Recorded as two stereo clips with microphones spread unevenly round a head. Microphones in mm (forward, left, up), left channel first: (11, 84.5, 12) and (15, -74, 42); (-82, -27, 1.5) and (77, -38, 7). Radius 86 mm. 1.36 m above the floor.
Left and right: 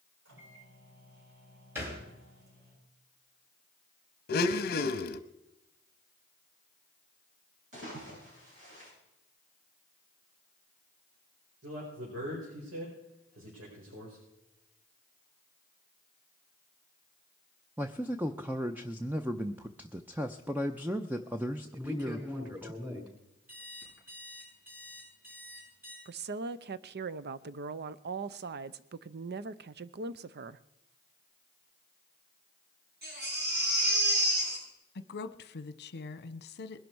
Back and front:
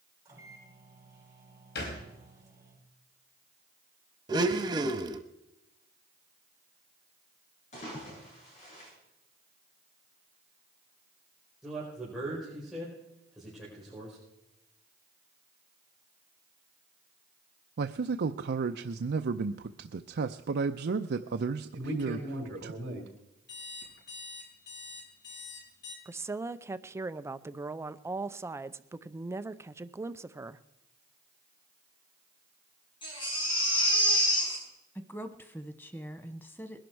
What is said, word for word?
He left the birds, he said? Has he checked his horse? My physical courage has never been put to the test, but I observe that others we appear can't wander to... all night. Priscilla kept hearing about the girl on all sides, but could never catch a glimpse of her. I groped for the chair and set it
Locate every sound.
0.2 s a microwave: 80° right, 8 m
1.8 s a thud: 165° right, 4.5 m
4.3 s a blender: 60° left, 0.9 m
7.7 s a splash: 135° right, 9.5 m
11.6 s a man speaking: 95° right, 5 m
17.8 s a man speaking: 15° right, 0.6 m
21.7 s a man speaking: 20° right, 5 m
23.5 s an alarm clock: 165° right, 7 m
26.1 s a woman speaking: 75° right, 0.6 m
33.0 s a baby crying: 125° right, 7 m
35.0 s a woman speaking: 95° left, 0.9 m